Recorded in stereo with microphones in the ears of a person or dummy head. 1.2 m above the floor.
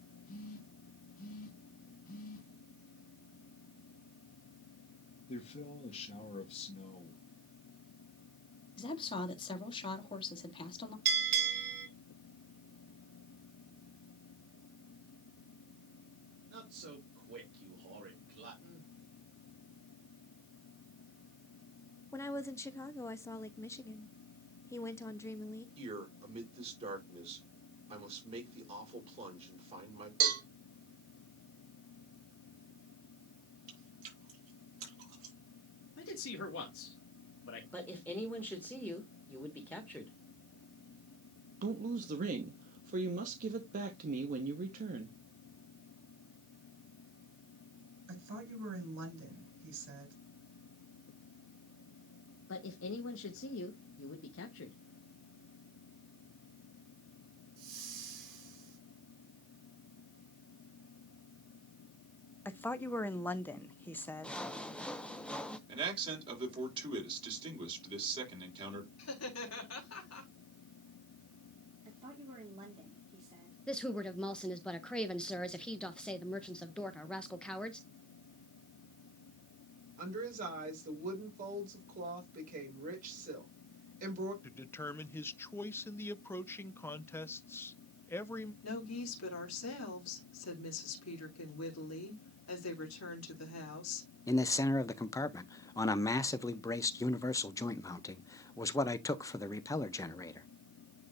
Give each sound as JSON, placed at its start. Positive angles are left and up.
{"t": 0.3, "sound": "a phone buzzing", "side_deg": 50, "distance_m": 1.4}
{"t": 5.3, "sound": "a man speaking", "side_deg": 40, "distance_m": 1.5}
{"t": 8.8, "sound": "a woman speaking", "side_deg": 30, "distance_m": 1.9}
{"t": 11.1, "sound": "a bell", "side_deg": -65, "distance_m": 6.5}
{"t": 16.5, "sound": "a man speaking", "side_deg": -60, "distance_m": 3.0}
{"t": 22.1, "sound": "a woman speaking", "side_deg": 15, "distance_m": 0.7}
{"t": 25.8, "sound": "a man speaking", "side_deg": -35, "distance_m": 4.0}
{"t": 30.2, "sound": "a cowbell", "side_deg": -70, "distance_m": 4.5}
{"t": 33.7, "sound": "chewing", "side_deg": -45, "distance_m": 5.0}
{"t": 36.0, "sound": "a man speaking", "side_deg": 70, "distance_m": 2.0}
{"t": 37.7, "sound": "a woman speaking", "side_deg": 10, "distance_m": 1.7}
{"t": 41.6, "sound": "a woman speaking", "side_deg": -45, "distance_m": 1.0}
{"t": 48.1, "sound": "a woman speaking", "side_deg": -70, "distance_m": 6.5}
{"t": 52.5, "sound": "a woman speaking", "side_deg": 70, "distance_m": 1.1}
{"t": 57.6, "sound": "a whoosh", "side_deg": -70, "distance_m": 4.5}
{"t": 62.5, "sound": "a woman speaking", "side_deg": 10, "distance_m": 0.7}
{"t": 64.2, "sound": "sawing", "side_deg": 5, "distance_m": 0.5}
{"t": 65.7, "sound": "a man speaking", "side_deg": -30, "distance_m": 3.5}
{"t": 69.0, "sound": "laughter", "side_deg": 75, "distance_m": 3.0}
{"t": 71.8, "sound": "a woman speaking", "side_deg": -25, "distance_m": 2.5}
{"t": 73.7, "sound": "a woman speaking", "side_deg": 5, "distance_m": 0.7}
{"t": 80.0, "sound": "a woman speaking", "side_deg": -50, "distance_m": 4.5}
{"t": 84.4, "sound": "a man speaking", "side_deg": 15, "distance_m": 0.5}
{"t": 88.6, "sound": "a woman speaking", "side_deg": 80, "distance_m": 2.5}
{"t": 94.3, "sound": "a man speaking", "side_deg": 20, "distance_m": 0.5}